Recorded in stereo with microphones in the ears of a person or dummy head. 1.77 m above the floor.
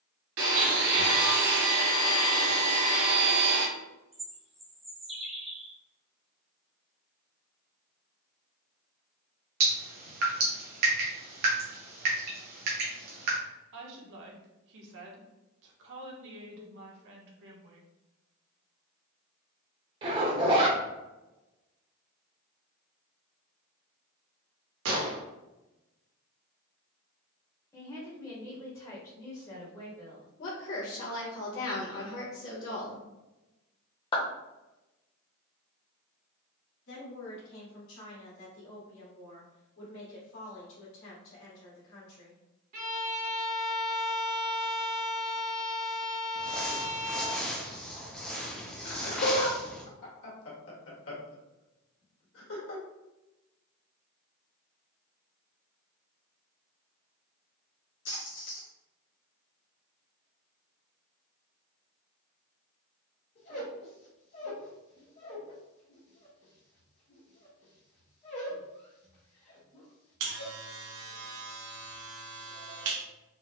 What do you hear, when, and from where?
0.4 s a blender: 60° right (ahead or behind), 1.1 m
4.1 s a bird: centre (ahead or behind), 0.6 m
9.6 s dripping: 50° right (ahead or behind), 0.9 m
13.7 s a woman speaking: 65° right (ahead or behind), 1.0 m
20.0 s a zipper: 30° right (ahead or behind), 0.7 m
24.9 s an explosion: 75° right (ahead or behind), 1.3 m
27.7 s a woman speaking: 15° left (ahead or behind), 0.9 m
30.4 s a woman speaking: 50° left (ahead or behind), 1.0 m
34.1 s a clap: 25° left (ahead or behind), 0.8 m
36.9 s a woman speaking: 60° left (ahead or behind), 1.5 m
42.7 s a violin: 45° right (ahead or behind), 0.8 m
46.4 s crumpling: 5° left (ahead or behind), 0.5 m
48.9 s laughter: 70° left (ahead or behind), 1.4 m
58.0 s a splash: 60° left (ahead or behind), 1.2 m
63.4 s a squeak: 40° left (ahead or behind), 1.4 m
70.2 s a buzzer: 60° right (ahead or behind), 0.6 m